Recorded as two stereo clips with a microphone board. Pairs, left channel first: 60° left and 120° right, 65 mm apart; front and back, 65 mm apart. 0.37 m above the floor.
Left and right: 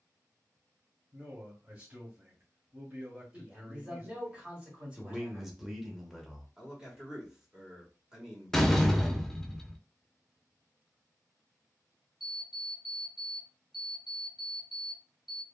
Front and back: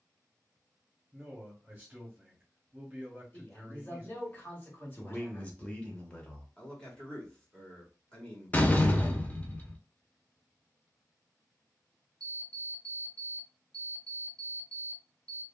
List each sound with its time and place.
1.1 s a man speaking: 145° right, 1.3 m
3.3 s a man speaking: 55° right, 1.5 m
5.0 s a man speaking: 40° right, 0.8 m
6.6 s a man speaking: 55° right, 1.2 m
8.5 s a door slam: 15° right, 0.5 m
12.2 s an alarm clock: 45° right, 0.5 m